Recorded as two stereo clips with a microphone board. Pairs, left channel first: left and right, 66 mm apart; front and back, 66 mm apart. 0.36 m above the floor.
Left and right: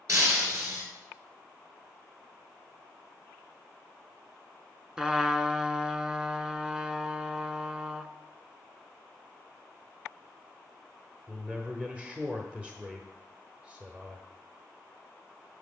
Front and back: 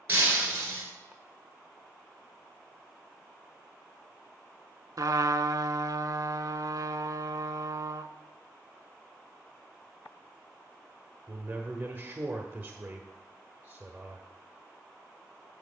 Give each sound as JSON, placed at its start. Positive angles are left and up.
{"t": 0.1, "sound": "breaking glass", "azimuth_deg": -120, "distance_m": 2.5}
{"t": 5.0, "sound": "a trumpet", "azimuth_deg": -165, "distance_m": 0.5}
{"t": 11.3, "sound": "a man speaking", "azimuth_deg": -145, "distance_m": 0.9}